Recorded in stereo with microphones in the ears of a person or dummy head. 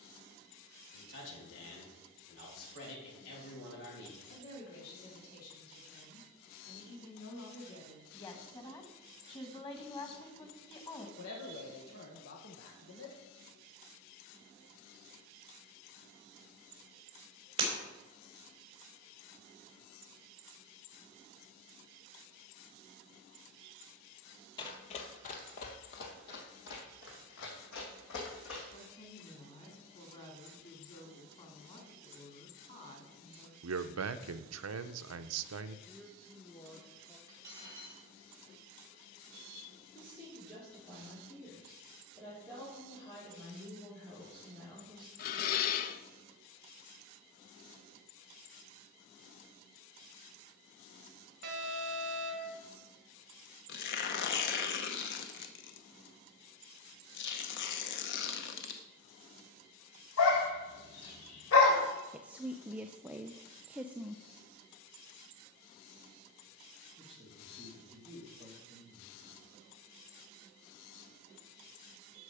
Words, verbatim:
You touch him, Dan, and I'll spread it in every one of our meetings. A very gracious invitation, Mister Crane. And the evening no longer dreaded. Yes, can I? She's the lady who asked me for the oil. Whatever way they turn, brought them back to the middle. We are back in Trans Einstein. This seemed to justify my fears, but I fell from the height of my newborn hopes when my uncle's... It's sweet to be a slave. Kiss me.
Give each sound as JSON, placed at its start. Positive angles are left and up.
{"t": 0.9, "sound": "a man speaking", "side_deg": 70, "distance_m": 3.5}
{"t": 4.3, "sound": "a woman speaking", "side_deg": 75, "distance_m": 3.0}
{"t": 8.1, "sound": "a woman speaking", "side_deg": 25, "distance_m": 1.7}
{"t": 11.2, "sound": "a man speaking", "side_deg": 70, "distance_m": 1.4}
{"t": 17.6, "sound": "breaking glass", "side_deg": -35, "distance_m": 3.5}
{"t": 24.6, "sound": "running footsteps", "side_deg": 25, "distance_m": 1.8}
{"t": 28.7, "sound": "a woman speaking", "side_deg": 35, "distance_m": 3.0}
{"t": 33.6, "sound": "a man speaking", "side_deg": -85, "distance_m": 0.7}
{"t": 35.9, "sound": "a man speaking", "side_deg": 5, "distance_m": 1.0}
{"t": 37.3, "sound": "cutlery clinking", "side_deg": -25, "distance_m": 6.0}
{"t": 39.9, "sound": "a woman speaking", "side_deg": 5, "distance_m": 4.0}
{"t": 45.2, "sound": "dishes clattering", "side_deg": 50, "distance_m": 0.7}
{"t": 51.4, "sound": "an alarm", "side_deg": -55, "distance_m": 2.0}
{"t": 53.7, "sound": "tearing paper", "side_deg": 55, "distance_m": 0.8}
{"t": 60.2, "sound": "a dog barking", "side_deg": 75, "distance_m": 2.5}
{"t": 62.1, "sound": "a woman speaking", "side_deg": -10, "distance_m": 0.5}
{"t": 67.0, "sound": "a man speaking", "side_deg": -5, "distance_m": 3.0}